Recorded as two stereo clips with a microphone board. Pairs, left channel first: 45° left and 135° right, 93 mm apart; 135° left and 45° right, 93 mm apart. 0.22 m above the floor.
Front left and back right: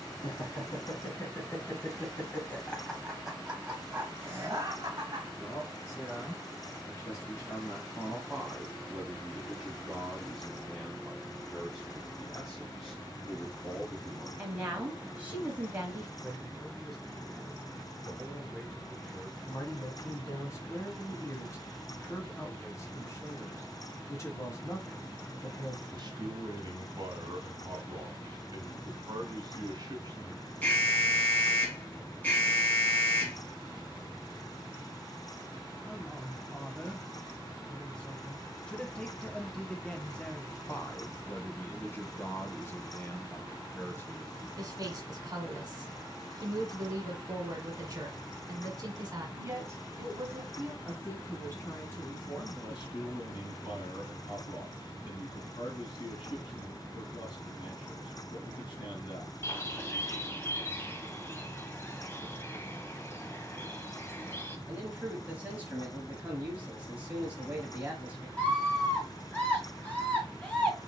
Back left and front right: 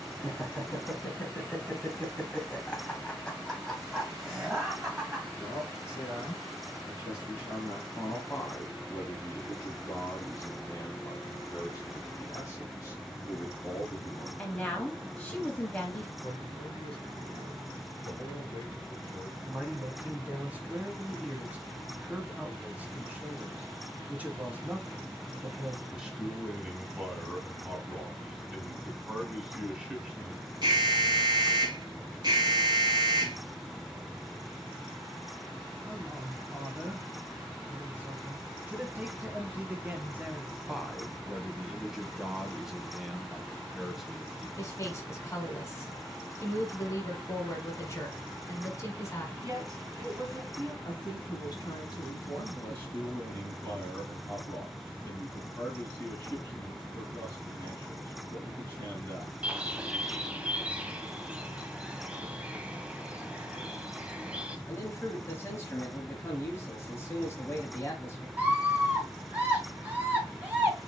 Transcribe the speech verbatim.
Well, yeah. Just each time that final five, whether the individual God is a man like comparison to the essence, with all the glory. And now, she was in Vanity Fair. Mighty men came down squaring the ears, curved outwards from the shoulders, which it lost nothing, but held the steel ring in the fire and hot rocks, and you could hardly see a ship's name. Come on, Father. Should have taken to empty the Genzeri. Five, whether the image of God is a man by comparison with people. His face was colorless. He moved the lever forward with a jerk, and lifting his eye. Yet, it was a him I think who was trying to inform him. A steel ring in the fire and hot rock, and you could hardly see a ship's name for dust initials, but you could stand that. And in truth, this instrument would become useless as soon as the weight of the atmosphere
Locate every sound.
0.2 s laughter: 75° left, 1.9 m; by 5.3 s 115° right, 1.5 m
5.4 s a man speaking: 85° left, 1.7 m
8.3 s a man speaking: 140° left, 1.4 m
14.4 s a woman speaking: 170° right, 0.9 m
16.2 s a man speaking: 130° left, 2.5 m
19.4 s a man speaking: 15° left, 1.3 m
25.9 s a man speaking: 120° right, 1.5 m
30.6 s an alarm: 25° right, 1.3 m
35.8 s a man speaking: 15° right, 1.0 m
40.7 s a man speaking: 35° left, 1.0 m
44.6 s a woman speaking: straight behind, 1.2 m
49.4 s a woman speaking: 85° right, 1.6 m
50.8 s a woman speaking: 105° left, 1.7 m
52.7 s a man speaking: 75° left, 2.5 m
59.4 s a bird: 15° left, 0.7 m
64.7 s a man speaking: 170° left, 1.0 m
68.4 s a scream: 5° right, 1.7 m